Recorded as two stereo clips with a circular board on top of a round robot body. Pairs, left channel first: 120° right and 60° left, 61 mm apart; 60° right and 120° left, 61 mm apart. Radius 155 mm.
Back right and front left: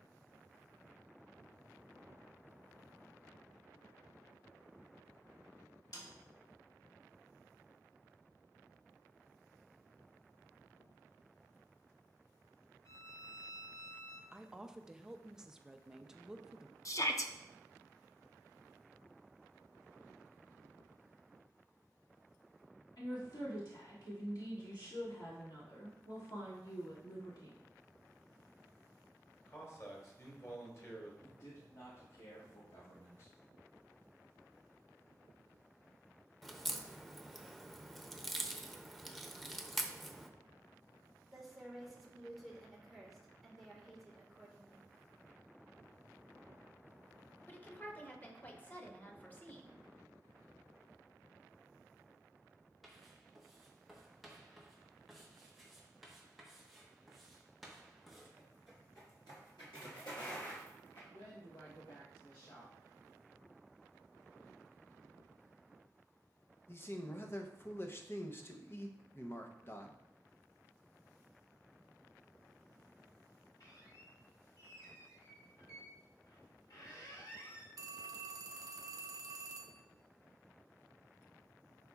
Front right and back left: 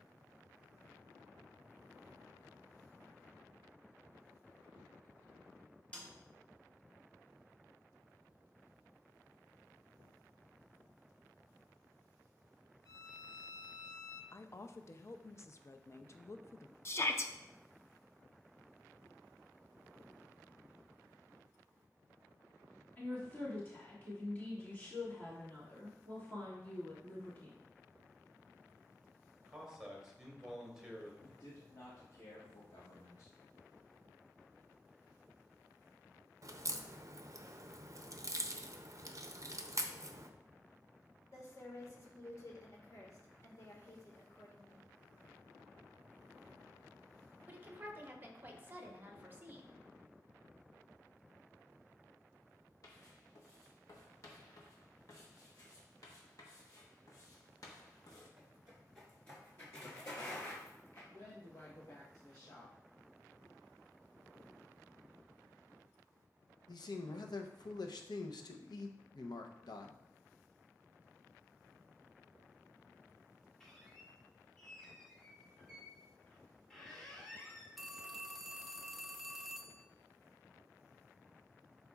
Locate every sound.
5.9 s a snare drum: 130° right, 1.9 m
12.8 s a violin: 85° right, 0.7 m
14.3 s a woman speaking: 20° right, 0.6 m
16.9 s a shout: 100° right, 1.0 m
23.0 s a woman speaking: 125° right, 2 m
29.5 s a man speaking: 160° right, 2.5 m
31.2 s a man speaking: 90° right, 1.9 m
36.4 s a crack: 155° left, 0.7 m
41.3 s a woman speaking: 30° right, 1.7 m
47.5 s a woman speaking: straight behind, 1.0 m
52.8 s writing: 30° right, 1.1 m
58.4 s footsteps: 115° left, 1.0 m; by 61.0 s 105° right, 2 m
61.1 s a woman speaking: 95° right, 1.3 m
66.7 s a man speaking: 65° right, 0.7 m
73.6 s a squeak: 145° right, 1.6 m
77.8 s a phone ringing: 30° left, 0.5 m